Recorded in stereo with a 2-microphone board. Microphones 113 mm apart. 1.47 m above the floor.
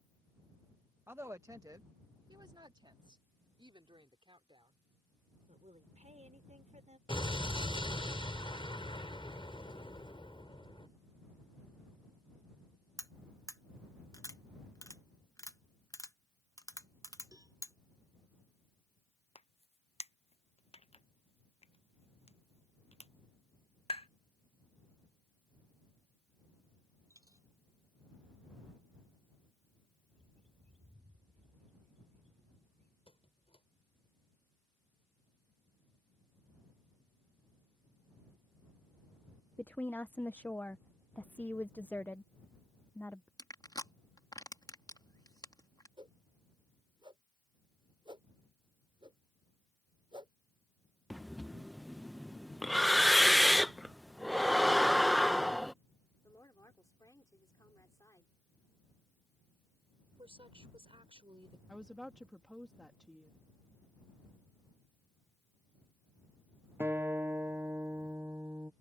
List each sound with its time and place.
1.1 s a woman speaking: 20° right (ahead or behind); by 4.8 s 45° right (ahead or behind)
5.5 s a woman speaking: 85° right
7.1 s an explosion: 45° left (ahead or behind)
13.0 s cutlery clinking: 30° left (ahead or behind)
17.3 s a cowbell: 30° right (ahead or behind)
19.4 s a crack: 60° left (ahead or behind)
23.9 s tapping: 55° left (ahead or behind)
27.1 s a dropped coin: 30° right (ahead or behind)
30.1 s a bird: 70° right (ahead or behind)
33.1 s a squeak: 55° left (ahead or behind)
39.6 s a woman speaking: 15° left (ahead or behind)
43.4 s crushing: 35° left (ahead or behind)
46.0 s a whoosh: 45° right (ahead or behind)
51.1 s breathing: 5° right (ahead or behind)
56.2 s a woman speaking: 30° left (ahead or behind)
60.2 s a woman speaking: 50° right (ahead or behind)
61.7 s a woman speaking: 10° right (ahead or behind)
66.8 s a guitar: 20° right (ahead or behind)